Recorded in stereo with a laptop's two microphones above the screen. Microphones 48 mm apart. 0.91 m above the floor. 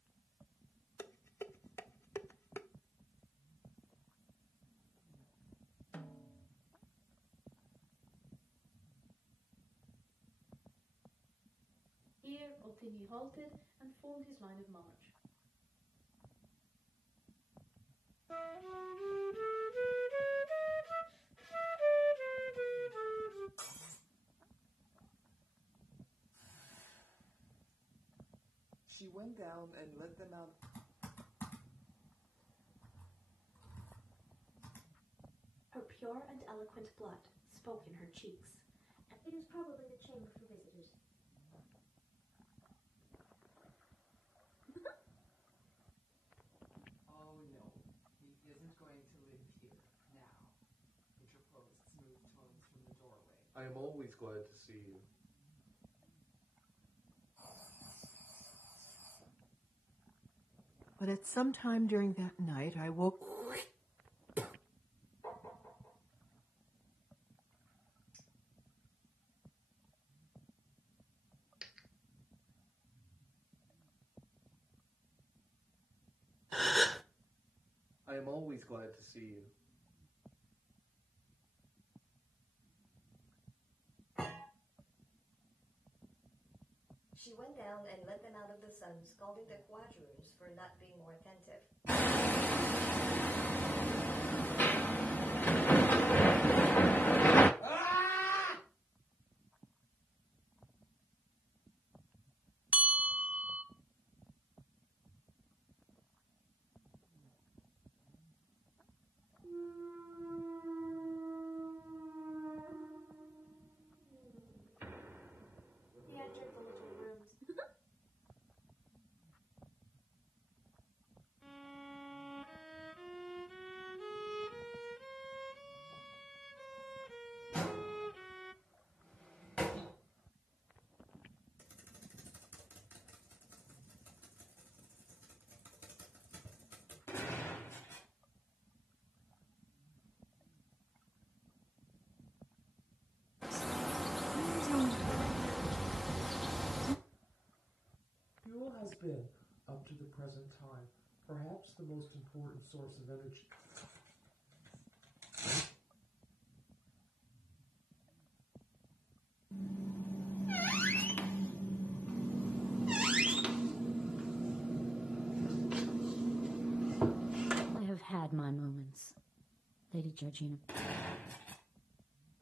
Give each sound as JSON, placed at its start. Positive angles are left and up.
{"t": 1.0, "sound": "dishes clattering", "side_deg": 50, "distance_m": 0.5}
{"t": 5.9, "sound": "a snare drum", "side_deg": 30, "distance_m": 1.0}
{"t": 12.2, "sound": "a woman speaking", "side_deg": -55, "distance_m": 4.5}
{"t": 18.3, "sound": "a flute", "side_deg": -5, "distance_m": 0.5}
{"t": 23.6, "sound": "breaking glass", "side_deg": 65, "distance_m": 5.5}
{"t": 26.3, "sound": "a hiss", "side_deg": 55, "distance_m": 7.0}
{"t": 28.9, "sound": "a woman speaking", "side_deg": -80, "distance_m": 1.4}
{"t": 30.6, "sound": "typing on a keyboard", "side_deg": 45, "distance_m": 3.0}
{"t": 35.7, "sound": "a woman speaking", "side_deg": -10, "distance_m": 3.0}
{"t": 39.2, "sound": "a woman speaking", "side_deg": 45, "distance_m": 5.5}
{"t": 44.7, "sound": "a giggle", "side_deg": 50, "distance_m": 0.9}
{"t": 47.1, "sound": "a woman speaking", "side_deg": 45, "distance_m": 5.0}
{"t": 53.5, "sound": "a man speaking", "side_deg": -45, "distance_m": 2.0}
{"t": 57.4, "sound": "writing", "side_deg": 50, "distance_m": 7.5}
{"t": 61.0, "sound": "a woman speaking", "side_deg": 45, "distance_m": 0.5}
{"t": 63.2, "sound": "throat clearing", "side_deg": -45, "distance_m": 1.1}
{"t": 65.2, "sound": "tapping", "side_deg": 80, "distance_m": 6.0}
{"t": 68.1, "sound": "a clink", "side_deg": 30, "distance_m": 4.5}
{"t": 71.6, "sound": "a dropped coin", "side_deg": -15, "distance_m": 1.1}
{"t": 76.5, "sound": "a gasp", "side_deg": 0, "distance_m": 0.7}
{"t": 78.1, "sound": "a man speaking", "side_deg": -50, "distance_m": 1.9}
{"t": 84.2, "sound": "a thud", "side_deg": 25, "distance_m": 3.5}
{"t": 87.2, "sound": "a woman speaking", "side_deg": 35, "distance_m": 4.0}
{"t": 91.9, "sound": "hammering", "side_deg": 40, "distance_m": 1.0}
{"t": 97.6, "sound": "a scream", "side_deg": 65, "distance_m": 6.5}
{"t": 102.7, "sound": "a bell", "side_deg": -30, "distance_m": 0.9}
{"t": 109.4, "sound": "a clunk", "side_deg": -50, "distance_m": 0.8}
{"t": 116.1, "sound": "a woman speaking", "side_deg": 50, "distance_m": 6.5}
{"t": 117.4, "sound": "a giggle", "side_deg": -40, "distance_m": 0.9}
{"t": 121.4, "sound": "a violin", "side_deg": -5, "distance_m": 0.5}
{"t": 127.5, "sound": "a door slam", "side_deg": 25, "distance_m": 4.5}
{"t": 131.6, "sound": "typing on a keyboard", "side_deg": -45, "distance_m": 2.5}
{"t": 137.1, "sound": "a gunshot", "side_deg": 60, "distance_m": 5.0}
{"t": 143.4, "sound": "a bird", "side_deg": 5, "distance_m": 0.8}
{"t": 148.4, "sound": "a woman speaking", "side_deg": 65, "distance_m": 4.0}
{"t": 153.5, "sound": "tearing paper", "side_deg": -80, "distance_m": 3.5}
{"t": 159.5, "sound": "a squeak", "side_deg": 40, "distance_m": 0.5}
{"t": 162.1, "sound": "a squeak", "side_deg": -25, "distance_m": 0.9}
{"t": 167.8, "sound": "a woman speaking", "side_deg": 25, "distance_m": 0.5}
{"t": 170.7, "sound": "a gunshot", "side_deg": 40, "distance_m": 1.3}